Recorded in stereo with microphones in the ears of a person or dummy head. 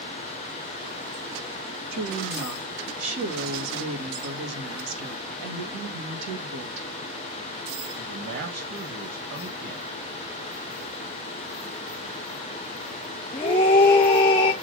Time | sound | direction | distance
1.9 | a woman speaking | 85° right | 2.5 m
8.0 | a man speaking | 65° right (ahead or behind) | 2 m
13.3 | a scream | 20° left (ahead or behind) | 0.8 m